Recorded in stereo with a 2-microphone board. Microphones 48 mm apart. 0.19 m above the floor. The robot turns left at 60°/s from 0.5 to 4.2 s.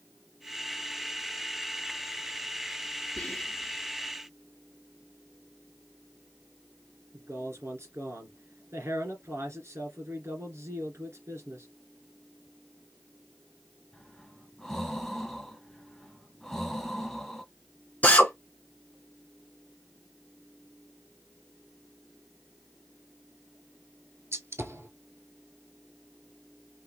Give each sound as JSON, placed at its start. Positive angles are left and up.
{"t": 3.2, "sound": "whispering", "side_deg": 15, "distance_m": 1.6}
{"t": 7.1, "sound": "a man speaking", "side_deg": -60, "distance_m": 2.5}
{"t": 13.9, "sound": "breathing", "side_deg": 5, "distance_m": 0.9}
{"t": 18.0, "sound": "a drill", "side_deg": 30, "distance_m": 1.3}
{"t": 24.3, "sound": "a gunshot", "side_deg": -60, "distance_m": 0.7}